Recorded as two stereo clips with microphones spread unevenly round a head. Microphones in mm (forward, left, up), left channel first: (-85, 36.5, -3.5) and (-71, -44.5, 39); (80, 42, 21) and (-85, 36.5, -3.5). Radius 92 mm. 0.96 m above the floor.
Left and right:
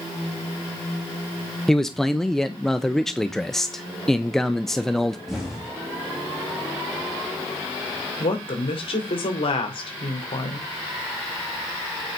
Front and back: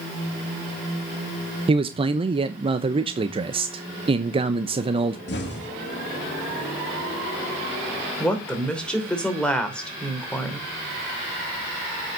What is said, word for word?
He was plainly yet rather richly dressed, in garments of an old... What the mischief is a last? He inquired.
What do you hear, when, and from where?
1.7 s a man speaking: 150° left, 0.7 m
5.3 s an explosion: 20° left, 2 m
8.2 s a woman speaking: 85° left, 3 m